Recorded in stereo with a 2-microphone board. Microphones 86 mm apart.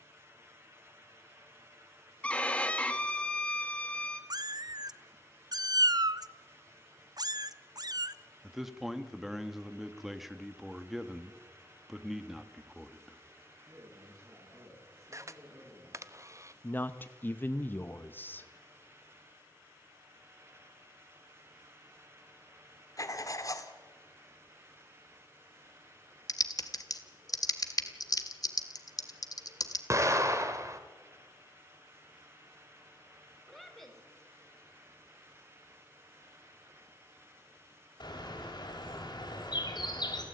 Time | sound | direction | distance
2.2 | a violin | 15° left (ahead or behind) | 1.6 m
4.3 | a cat meowing | 50° right (ahead or behind) | 0.6 m
8.4 | a man speaking | 5° right (ahead or behind) | 1.3 m
13.7 | a man speaking | 45° right (ahead or behind) | 9 m
15.1 | a camera shutter | 35° right (ahead or behind) | 0.8 m
16.6 | a woman speaking | 25° left (ahead or behind) | 0.8 m
23.0 | writing | 40° left (ahead or behind) | 1.6 m
26.3 | typing on a keyboard | 45° left (ahead or behind) | 1.5 m
29.9 | an explosion | 35° right (ahead or behind) | 1.8 m
33.5 | a woman speaking | centre (ahead or behind) | 3.5 m
38.0 | a bird | 55° left (ahead or behind) | 4 m